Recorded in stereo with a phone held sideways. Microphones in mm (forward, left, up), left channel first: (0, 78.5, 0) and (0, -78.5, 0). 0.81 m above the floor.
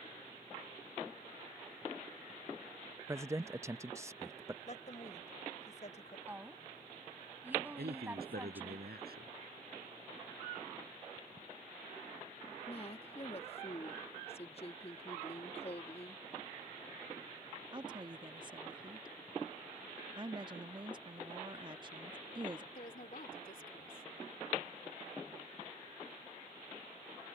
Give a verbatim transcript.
President attempted to speak, but let them weep, he said to Cook. Oh? You believe anything is better than inaction. Mac, you're a fool, said J. Pinkney Bloom coldly. I'll tell you then, said Heat. I imagine the mainspring of all our actions is... There is no want of discourse.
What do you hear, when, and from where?
3.1 s a man speaking: 20° right (ahead or behind)
4.7 s a woman speaking: 50° left (ahead or behind)
6.3 s a woman speaking: 10° right (ahead or behind)
7.8 s a man speaking: 85° right
12.7 s a woman speaking: 40° left (ahead or behind)
17.7 s a woman speaking: 30° right (ahead or behind)
22.8 s a woman speaking: 60° left (ahead or behind)